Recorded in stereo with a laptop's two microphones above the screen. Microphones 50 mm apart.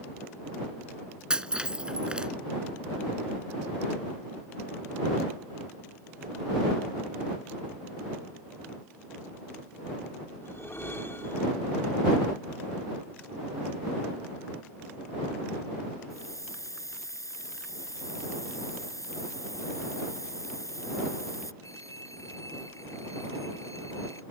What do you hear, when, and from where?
1.3 s breaking glass: 20° right (ahead or behind)
10.4 s a whoosh: 50° left (ahead or behind)
16.1 s a hiss: 85° left
21.6 s a phone ringing: 80° left